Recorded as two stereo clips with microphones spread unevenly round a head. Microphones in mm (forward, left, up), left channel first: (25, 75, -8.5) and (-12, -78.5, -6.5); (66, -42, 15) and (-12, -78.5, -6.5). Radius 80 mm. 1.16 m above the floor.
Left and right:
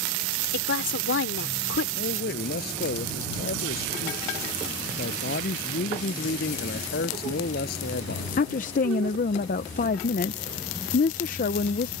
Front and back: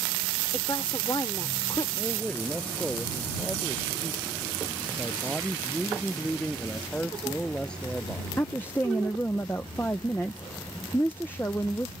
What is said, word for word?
A glass of wine now, quick. Already, let's go. With fabulous peace. Our bodies wounded and bleeding, and our hearts no less than our bodies. After staying in the room about five minutes, Mister Sherwin was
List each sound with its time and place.
0.5 s a woman speaking: 95° left
2.0 s a man speaking: 110° left
8.4 s a woman speaking: 105° left